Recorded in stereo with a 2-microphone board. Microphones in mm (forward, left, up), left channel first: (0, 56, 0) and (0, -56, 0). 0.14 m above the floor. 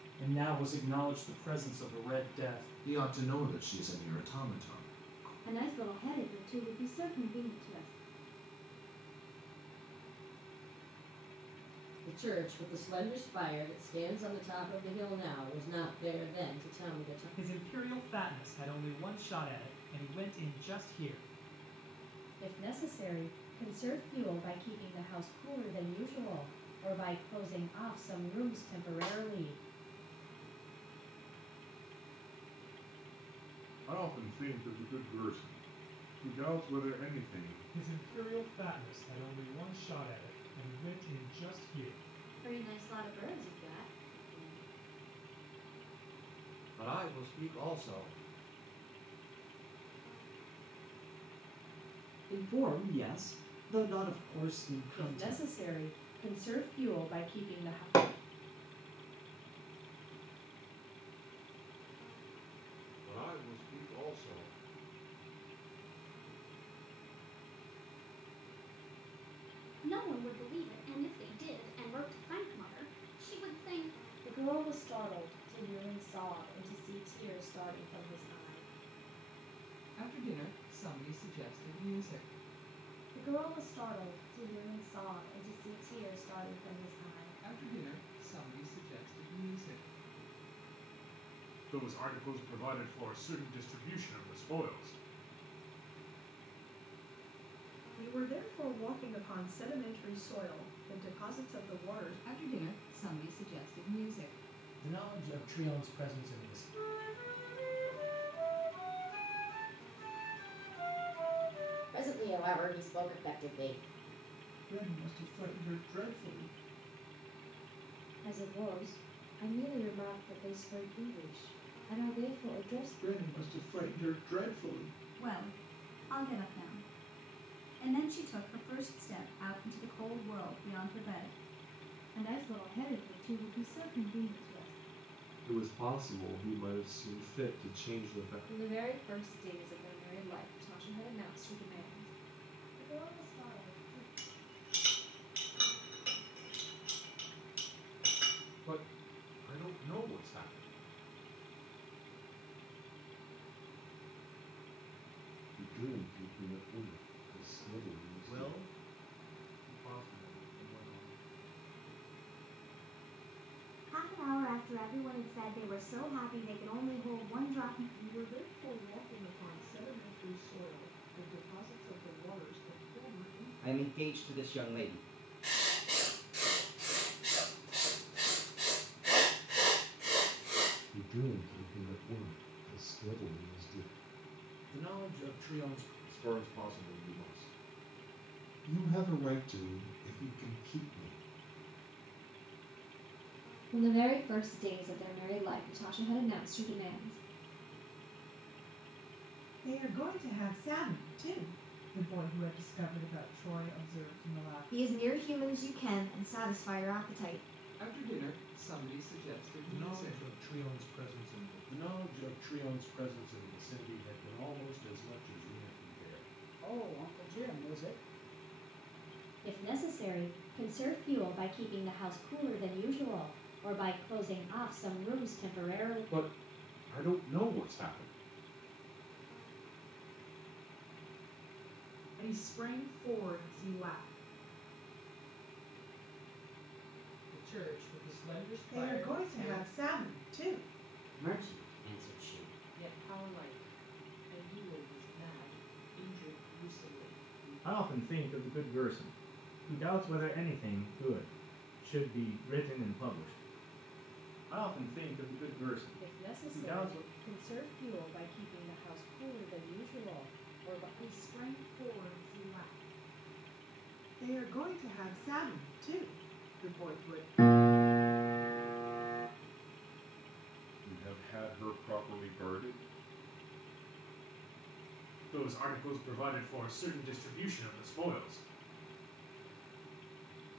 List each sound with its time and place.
0.2 s a man speaking: 45° right (ahead or behind), 2.5 m; by 2.7 s 45° left (ahead or behind), 1.7 m
2.9 s a man speaking: 20° left (ahead or behind), 1.7 m
5.5 s a woman speaking: 30° left (ahead or behind), 1.7 m
12.1 s a woman speaking: 35° right (ahead or behind), 1.9 m
17.4 s a man speaking: 20° left (ahead or behind), 1.0 m
22.4 s a woman speaking: 25° left (ahead or behind), 1.9 m
29.0 s a snare drum: 20° right (ahead or behind), 2 m
33.9 s a man speaking: 30° right (ahead or behind), 1.3 m
37.7 s a man speaking: 40° right (ahead or behind), 3 m
42.4 s a woman speaking: 10° right (ahead or behind), 1.9 m
46.8 s a man speaking: 15° left (ahead or behind), 1.5 m
52.3 s a man speaking: 30° right (ahead or behind), 1.2 m
55.0 s a woman speaking: 10° left (ahead or behind), 2.0 m
57.9 s hammering: 35° left (ahead or behind), 0.5 m
63.1 s a man speaking: centre (ahead or behind), 2.5 m
69.8 s a woman speaking: centre (ahead or behind), 1.6 m
74.2 s a woman speaking: 35° right (ahead or behind), 1.9 m
80.0 s a woman speaking: 5° left (ahead or behind), 1.5 m
83.2 s a woman speaking: 20° right (ahead or behind), 1.1 m
87.4 s a woman speaking: 10° right (ahead or behind), 3 m
91.7 s a man speaking: 40° left (ahead or behind), 1.4 m
98.0 s a woman speaking: 10° left (ahead or behind), 1.7 m
102.2 s a woman speaking: 10° left (ahead or behind), 1.2 m
104.8 s a man speaking: 20° left (ahead or behind), 2.0 m
106.7 s a flute: 40° left (ahead or behind), 2 m
111.9 s a woman speaking: 50° left (ahead or behind), 1.8 m
114.7 s a man speaking: 40° right (ahead or behind), 2.5 m
118.2 s a woman speaking: 5° left (ahead or behind), 2.5 m
123.0 s a man speaking: 15° left (ahead or behind), 1.9 m
125.2 s a woman speaking: 20° left (ahead or behind), 1.1 m
132.2 s a woman speaking: 15° left (ahead or behind), 2.5 m
135.5 s a man speaking: 10° right (ahead or behind), 1.0 m
138.5 s a woman speaking: centre (ahead or behind), 2 m
142.8 s a woman speaking: 10° right (ahead or behind), 1.8 m
144.2 s a rattle: 15° right (ahead or behind), 2.0 m
148.7 s a man speaking: 40° right (ahead or behind), 1.9 m
155.6 s a man speaking: 15° right (ahead or behind), 3 m
158.2 s a man speaking: 15° left (ahead or behind), 1.0 m
163.9 s a woman speaking: 20° right (ahead or behind), 1.1 m
167.9 s a woman speaking: 20° right (ahead or behind), 1.6 m
173.6 s a man speaking: 20° right (ahead or behind), 1.0 m
175.4 s writing: 5° left (ahead or behind), 3 m
180.9 s a man speaking: 40° right (ahead or behind), 3 m
184.7 s a man speaking: 25° right (ahead or behind), 1.3 m
186.0 s a man speaking: 15° right (ahead or behind), 1.4 m
188.7 s a man speaking: 45° left (ahead or behind), 1.4 m
193.7 s a woman speaking: 45° right (ahead or behind), 2.5 m
199.6 s a woman speaking: 45° left (ahead or behind), 2.5 m
204.7 s a woman speaking: 15° left (ahead or behind), 1.3 m
207.8 s a woman speaking: 20° right (ahead or behind), 1.7 m
209.7 s a man speaking: centre (ahead or behind), 1.1 m
211.7 s a man speaking: 15° left (ahead or behind), 1.5 m
216.6 s a woman speaking: 40° left (ahead or behind), 1.3 m
219.4 s a woman speaking: 35° right (ahead or behind), 1.4 m
226.1 s a man speaking: 15° right (ahead or behind), 2.5 m
232.2 s a woman speaking: 25° left (ahead or behind), 2 m
237.3 s a woman speaking: 5° left (ahead or behind), 3 m
238.7 s a woman speaking: centre (ahead or behind), 2.5 m
241.2 s a man speaking: 25° right (ahead or behind), 1.6 m
242.8 s a woman speaking: 25° right (ahead or behind), 2.5 m
247.6 s a man speaking: 15° left (ahead or behind), 2 m
254.5 s a man speaking: 20° right (ahead or behind), 1.5 m
256.0 s a woman speaking: 45° right (ahead or behind), 2.5 m
261.0 s a woman speaking: 40° right (ahead or behind), 3 m
264.2 s a woman speaking: 30° left (ahead or behind), 1.6 m
267.4 s a piano: 30° left (ahead or behind), 0.6 m
270.8 s a man speaking: 10° left (ahead or behind), 1.8 m
275.3 s a man speaking: 35° left (ahead or behind), 1.9 m